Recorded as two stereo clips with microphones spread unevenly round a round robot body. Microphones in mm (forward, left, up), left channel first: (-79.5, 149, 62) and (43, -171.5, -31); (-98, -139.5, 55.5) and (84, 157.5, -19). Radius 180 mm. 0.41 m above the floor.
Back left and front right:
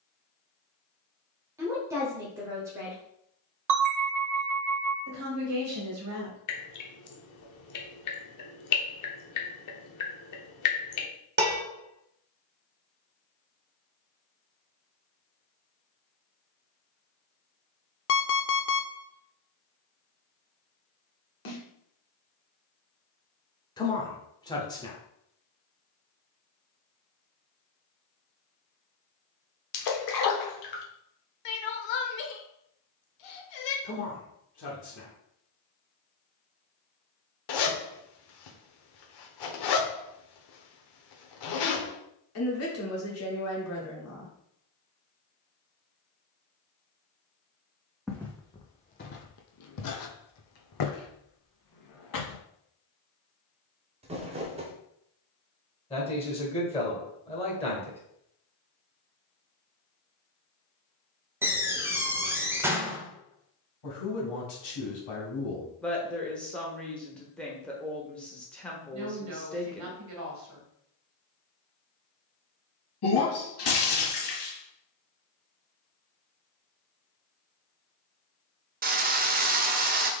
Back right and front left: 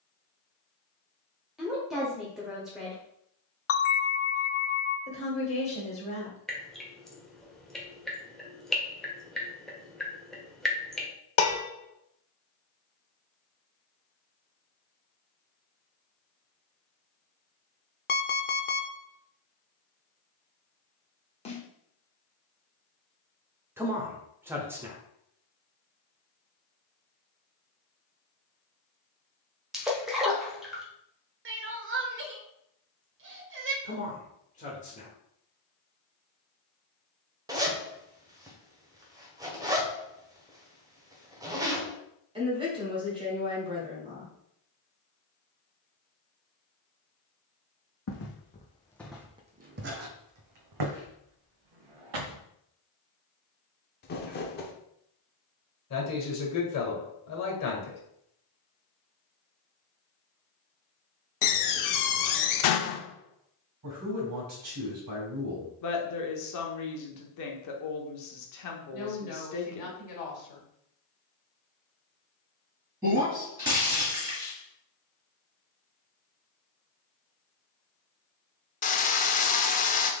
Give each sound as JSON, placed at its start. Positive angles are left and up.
{"t": 1.6, "sound": "a woman speaking", "azimuth_deg": -15, "distance_m": 0.9}
{"t": 3.7, "sound": "a bell", "azimuth_deg": -65, "distance_m": 0.6}
{"t": 5.1, "sound": "a woman speaking", "azimuth_deg": -45, "distance_m": 1.5}
{"t": 6.5, "sound": "dripping", "azimuth_deg": 135, "distance_m": 0.9}
{"t": 11.4, "sound": "dishes clattering", "azimuth_deg": -115, "distance_m": 1.5}
{"t": 18.1, "sound": "an alarm clock", "azimuth_deg": 170, "distance_m": 0.5}
{"t": 21.4, "sound": "a snare drum", "azimuth_deg": 160, "distance_m": 1.4}
{"t": 23.8, "sound": "a man speaking", "azimuth_deg": 15, "distance_m": 0.8}
{"t": 29.7, "sound": "a splash", "azimuth_deg": 135, "distance_m": 1.1}
{"t": 31.4, "sound": "crying", "azimuth_deg": 100, "distance_m": 0.9}
{"t": 33.8, "sound": "a man speaking", "azimuth_deg": 165, "distance_m": 1.3}
{"t": 37.5, "sound": "a zipper", "azimuth_deg": 130, "distance_m": 1.0}
{"t": 42.4, "sound": "a woman speaking", "azimuth_deg": 80, "distance_m": 1.5}
{"t": 48.1, "sound": "footsteps", "azimuth_deg": -170, "distance_m": 1.0}
{"t": 54.0, "sound": "crumpling", "azimuth_deg": -60, "distance_m": 0.8}
{"t": 55.9, "sound": "a man speaking", "azimuth_deg": -170, "distance_m": 1.6}
{"t": 61.4, "sound": "a door slam", "azimuth_deg": -130, "distance_m": 0.5}
{"t": 63.8, "sound": "a man speaking", "azimuth_deg": 90, "distance_m": 2.5}
{"t": 65.8, "sound": "a woman speaking", "azimuth_deg": -140, "distance_m": 0.9}
{"t": 68.9, "sound": "a woman speaking", "azimuth_deg": -80, "distance_m": 1.7}
{"t": 73.0, "sound": "breaking glass", "azimuth_deg": 140, "distance_m": 2.0}
{"t": 78.8, "sound": "a drill", "azimuth_deg": -50, "distance_m": 0.5}